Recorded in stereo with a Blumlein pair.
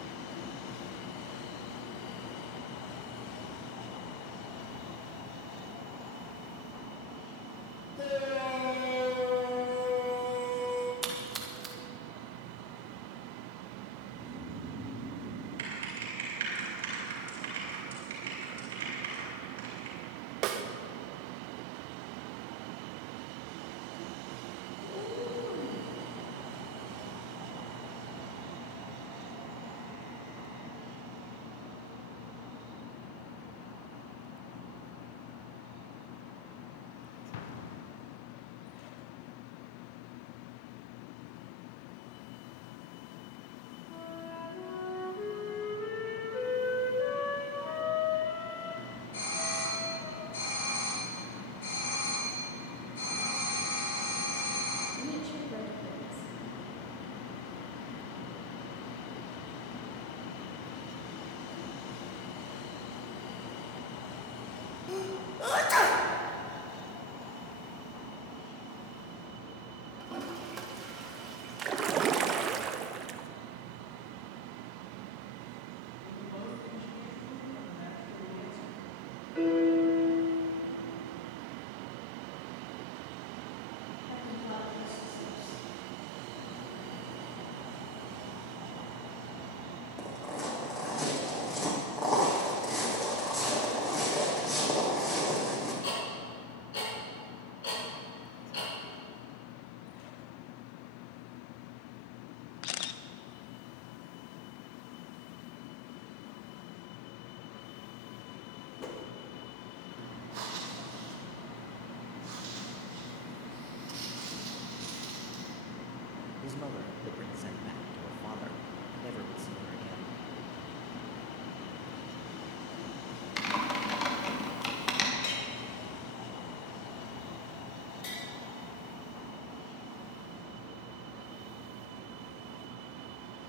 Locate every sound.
8.0 s a shout: 30° left, 2 m
11.0 s a splash: 15° right, 1.9 m
13.9 s snoring: straight ahead, 4.5 m
15.6 s typing on a keyboard: 60° right, 4.5 m
20.4 s a snare drum: 40° right, 1.2 m
24.8 s a cat meowing: 35° left, 3 m
37.3 s an explosion: 55° left, 1.1 m
43.9 s a flute: 30° left, 2.5 m
49.1 s a doorbell: 60° left, 5 m
55.0 s a woman speaking: 5° right, 3.5 m
64.9 s a sneeze: 15° left, 2 m
70.0 s a toilet flushing: 15° right, 2.5 m
71.6 s a splash: 25° right, 0.9 m
76.0 s a woman speaking: 45° left, 6 m
79.3 s a piano: 5° left, 6.5 m
84.1 s a woman speaking: 60° left, 3 m
90.0 s footsteps: 15° left, 6 m
95.8 s ticking: 60° left, 6.5 m
102.6 s a camera shutter: 50° left, 0.6 m
108.8 s a whoosh: 25° left, 2.5 m
110.3 s breathing: 50° right, 3 m
116.4 s a man speaking: straight ahead, 1.7 m
123.4 s typing on a keyboard: 15° left, 2 m
125.2 s a clink: 50° left, 2 m
128.0 s tapping: 45° left, 6 m